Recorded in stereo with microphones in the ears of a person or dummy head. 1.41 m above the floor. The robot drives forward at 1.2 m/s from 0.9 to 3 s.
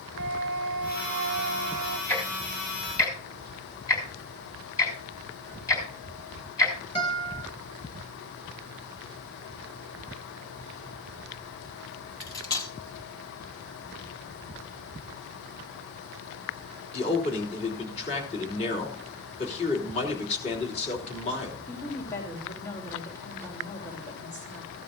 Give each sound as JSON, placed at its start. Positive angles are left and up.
{"t": 0.1, "sound": "a flute", "side_deg": -65, "distance_m": 1.5}
{"t": 2.1, "sound": "ticking", "side_deg": 15, "distance_m": 4.5}
{"t": 7.0, "sound": "a guitar", "side_deg": 25, "distance_m": 5.0}
{"t": 12.2, "sound": "cutlery clinking", "side_deg": 20, "distance_m": 1.4}
{"t": 16.9, "sound": "a man speaking", "side_deg": 35, "distance_m": 3.5}
{"t": 21.7, "sound": "a woman speaking", "side_deg": 20, "distance_m": 3.0}